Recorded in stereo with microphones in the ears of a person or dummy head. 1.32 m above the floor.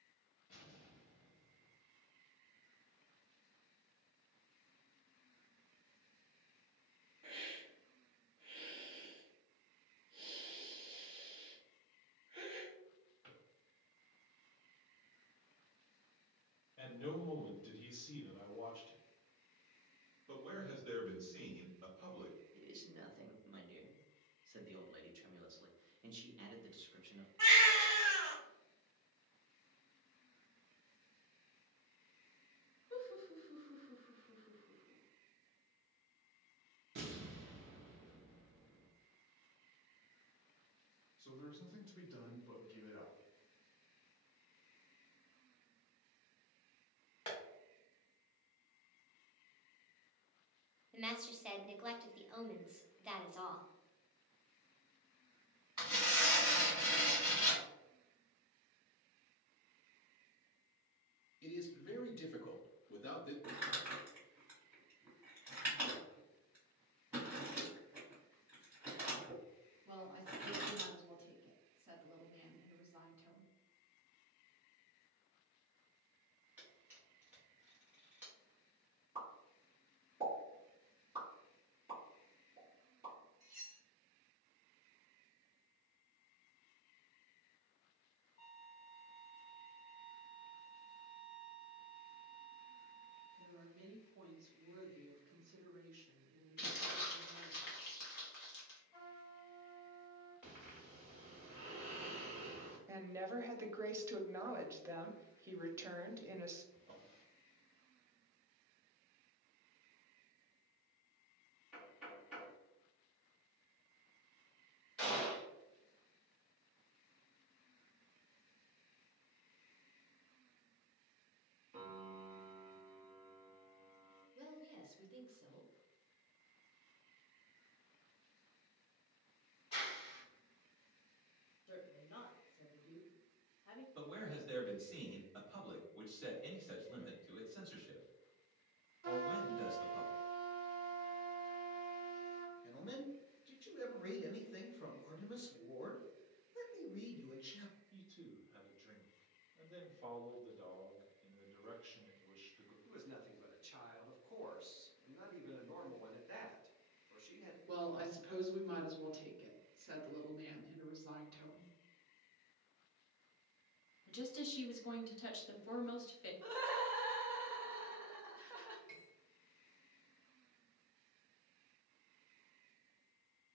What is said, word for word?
At no moment did he see that I watched him. But where has there been seen a public... "It is nothing, my dear," said the old lady tremulously, and she added the description of So there is nothing to be done but give it up. The master said, "Neglect of the omens, that is all." It is very difficult without this... "Well, I suppose you might as well take it," said the little man in a resigned tone. There are many points worthy of consideration in the discussion of omens. "And never had the grace to acknowledge them," he returned in a... "Well, yes, we think so." "Certainly not," said the Duke. Having... But where has there been seen a public which set any such limit to its censorship? Or when does the public... Gentlemen, did you ever read anything from Artemus Ward? Let me read you a chap... He too had a drink, and then followed the dog in the direction it wished to go. He was nothing but a child, of course, and not even a normal one at that, for she had... "Well, I suppose we might as well take it," said the little man in a resigned tone. Just as she was going to touch the foremost fish...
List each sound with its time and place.
0.5 s an explosion: 40° left (ahead or behind), 0.9 m
7.2 s a hiss: 30° right (ahead or behind), 0.9 m
13.2 s a drawer: 15° right (ahead or behind), 1.9 m
16.8 s a man speaking: 40° left (ahead or behind), 0.9 m
20.3 s a man speaking: 45° right (ahead or behind), 1.0 m
22.5 s a man speaking: 40° right (ahead or behind), 0.6 m
27.4 s a baby crying: 25° right (ahead or behind), 1.4 m
32.9 s laughter: 30° left (ahead or behind), 1.0 m
37.0 s an explosion: 60° right (ahead or behind), 0.6 m
41.2 s a man speaking: 25° left (ahead or behind), 1.2 m
47.3 s tapping: 25° left (ahead or behind), 0.8 m
50.9 s a woman speaking: centre (ahead or behind), 0.6 m
55.8 s tearing paper: 25° right (ahead or behind), 1.6 m
61.4 s a man speaking: 55° left (ahead or behind), 0.6 m
63.4 s crumpling: 15° right (ahead or behind), 1.9 m
69.8 s a woman speaking: 15° right (ahead or behind), 1.9 m
76.6 s a camera shutter: 15° right (ahead or behind), 0.9 m
79.2 s a pop: 25° right (ahead or behind), 1.8 m
83.4 s cutlery clinking: 25° right (ahead or behind), 1.8 m
88.4 s a violin: 45° left (ahead or behind), 1.1 m
93.4 s a woman speaking: 55° right (ahead or behind), 0.8 m
96.6 s crumpling: 45° left (ahead or behind), 1.0 m
98.9 s a trumpet: 20° left (ahead or behind), 1.3 m
100.4 s breathing: 10° right (ahead or behind), 1.7 m
102.9 s a woman speaking: 10° right (ahead or behind), 0.5 m
106.7 s a drawer: 35° right (ahead or behind), 1.3 m
111.7 s knocking: 5° right (ahead or behind), 1.3 m
115.0 s a gunshot: centre (ahead or behind), 1.6 m
121.7 s a piano: 45° right (ahead or behind), 0.7 m
124.3 s a woman speaking: 25° right (ahead or behind), 0.6 m
129.7 s a clap: 25° left (ahead or behind), 1.3 m
131.7 s a woman speaking: 65° left (ahead or behind), 0.6 m
133.9 s a man speaking: centre (ahead or behind), 1.6 m
139.0 s a trumpet: 60° right (ahead or behind), 0.8 m
142.6 s a man speaking: 55° left (ahead or behind), 0.9 m
147.9 s a man speaking: 45° right (ahead or behind), 0.7 m
152.8 s a man speaking: 70° right (ahead or behind), 0.9 m
157.7 s a woman speaking: 85° right, 0.9 m
164.1 s a woman speaking: 65° left (ahead or behind), 0.6 m
166.4 s laughter: 15° right (ahead or behind), 0.6 m
168.9 s cutlery clinking: 65° right (ahead or behind), 0.9 m